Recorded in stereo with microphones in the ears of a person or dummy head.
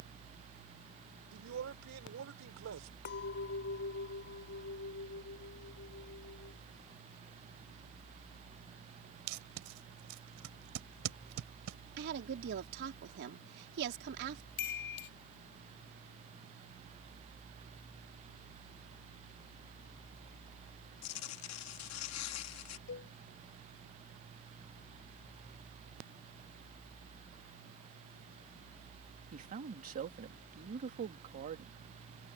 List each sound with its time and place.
1.3 s a man speaking: 85° right
3.0 s a clink: 60° left (ahead or behind)
9.3 s tape being pulled: 75° right (ahead or behind)
12.0 s a woman speaking: 65° right (ahead or behind)
14.6 s a chime: 60° left (ahead or behind)
21.0 s tearing paper: 80° left
22.9 s a cowbell: 60° left (ahead or behind)
29.3 s a man speaking: 35° right (ahead or behind)